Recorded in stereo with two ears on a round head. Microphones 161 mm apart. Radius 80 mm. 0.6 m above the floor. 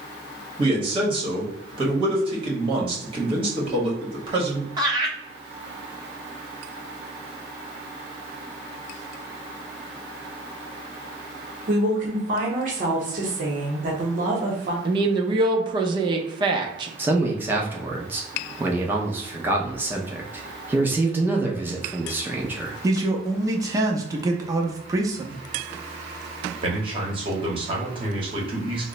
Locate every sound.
0.6 s a man speaking: 30° right (ahead or behind), 1.3 m
4.8 s laughter: 25° right (ahead or behind), 0.9 m
11.7 s a woman speaking: 45° right (ahead or behind), 1.0 m
14.8 s a woman speaking: 25° right (ahead or behind), 0.6 m
17.0 s a man speaking: 10° right (ahead or behind), 0.6 m
22.8 s a man speaking: 20° right (ahead or behind), 0.6 m
26.6 s a man speaking: 30° right (ahead or behind), 1.1 m